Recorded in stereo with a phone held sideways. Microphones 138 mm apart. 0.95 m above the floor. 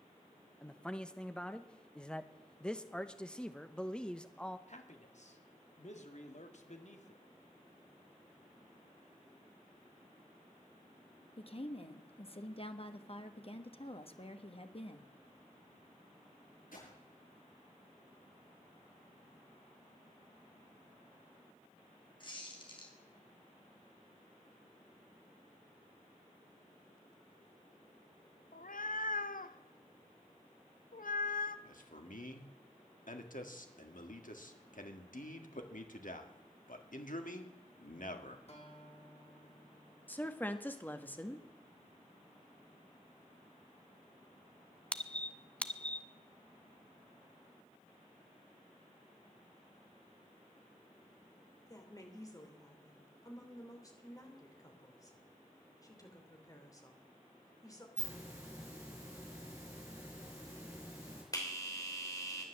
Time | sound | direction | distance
0.6 | a man speaking | 5° left (ahead or behind) | 0.9 m
4.7 | a man speaking | 55° left (ahead or behind) | 1.9 m
11.4 | a woman speaking | 45° left (ahead or behind) | 1.2 m
16.7 | a gunshot | 85° left | 8 m
22.2 | a squeak | 35° left (ahead or behind) | 4 m
28.5 | a cat meowing | 75° left (ahead or behind) | 0.7 m
31.6 | a man speaking | 75° left (ahead or behind) | 2.0 m
38.5 | a guitar | 50° left (ahead or behind) | 3 m
40.1 | a woman speaking | 15° left (ahead or behind) | 1.3 m
44.9 | a squeak | 10° left (ahead or behind) | 0.6 m
51.6 | a woman speaking | 25° left (ahead or behind) | 3 m
58.0 | a hiss | 20° right (ahead or behind) | 5 m
61.3 | a bell | 25° left (ahead or behind) | 3 m